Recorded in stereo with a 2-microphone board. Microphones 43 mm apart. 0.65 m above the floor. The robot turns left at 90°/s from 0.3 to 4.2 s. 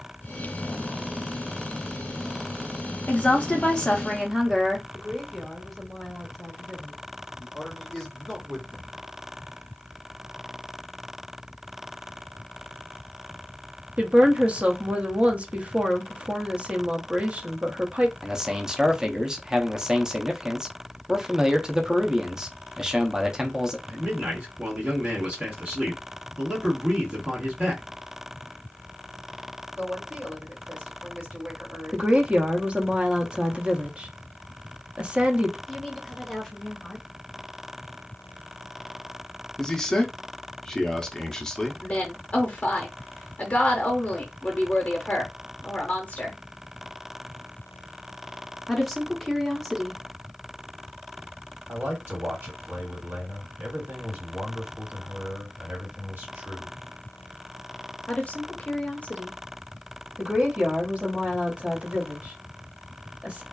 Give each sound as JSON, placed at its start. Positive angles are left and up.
{"t": 3.1, "sound": "a woman speaking", "azimuth_deg": 90, "distance_m": 0.6}
{"t": 4.9, "sound": "a woman speaking", "side_deg": 5, "distance_m": 0.8}
{"t": 7.4, "sound": "a man speaking", "side_deg": 10, "distance_m": 1.1}
{"t": 14.0, "sound": "a woman speaking", "side_deg": -25, "distance_m": 0.5}
{"t": 18.2, "sound": "a man speaking", "side_deg": -10, "distance_m": 0.5}
{"t": 23.9, "sound": "a man speaking", "side_deg": -25, "distance_m": 1.3}
{"t": 29.8, "sound": "a woman speaking", "side_deg": -50, "distance_m": 1.6}
{"t": 31.9, "sound": "a woman speaking", "side_deg": -25, "distance_m": 0.6}
{"t": 35.7, "sound": "a woman speaking", "side_deg": 5, "distance_m": 1.0}
{"t": 39.6, "sound": "a man speaking", "side_deg": 15, "distance_m": 0.6}
{"t": 41.8, "sound": "a woman speaking", "side_deg": 35, "distance_m": 0.7}
{"t": 48.7, "sound": "a woman speaking", "side_deg": 0, "distance_m": 0.6}
{"t": 51.7, "sound": "a man speaking", "side_deg": -50, "distance_m": 1.8}
{"t": 58.1, "sound": "a woman speaking", "side_deg": 30, "distance_m": 0.6}
{"t": 60.2, "sound": "a woman speaking", "side_deg": -30, "distance_m": 1.4}